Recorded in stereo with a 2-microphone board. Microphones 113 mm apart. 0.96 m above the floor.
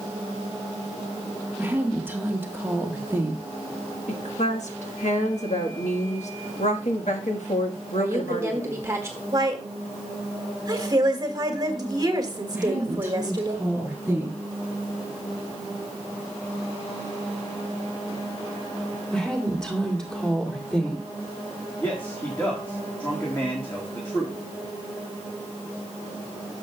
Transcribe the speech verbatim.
I hadn't time to call, I think. We clasped hands about knees, rocking back and forth. Are you condemned to be patched? Why, I feel as if I'd lived years since day before yesterday. Call, I think. I hadn't time to call, I think. Yes, he does. Drunken man tells the truth.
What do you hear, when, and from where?
1.6 s a woman speaking: 15° right (ahead or behind), 1.2 m
4.1 s a woman speaking: 75° left (ahead or behind), 1.2 m
8.0 s a woman speaking: 25° right (ahead or behind), 1.2 m
9.3 s a woman speaking: 35° right (ahead or behind), 1.5 m
12.5 s a woman speaking: 15° right (ahead or behind), 6.5 m
19.1 s a woman speaking: 5° left (ahead or behind), 2 m
21.8 s a man speaking: 20° left (ahead or behind), 1.8 m